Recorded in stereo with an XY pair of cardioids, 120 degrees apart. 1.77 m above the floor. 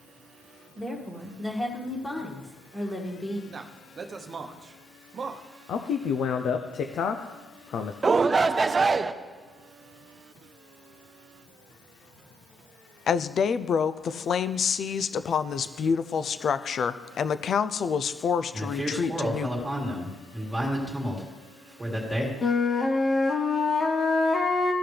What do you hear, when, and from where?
0.8 s a woman speaking: 10° left, 2 m
3.5 s a man speaking: 35° right, 1.0 m
5.7 s a man speaking: 55° left, 0.7 m
8.0 s a shout: 30° right, 0.5 m
13.1 s a woman speaking: 40° left, 0.5 m
18.5 s a man speaking: 15° right, 2 m
22.4 s a flute: 30° left, 1.0 m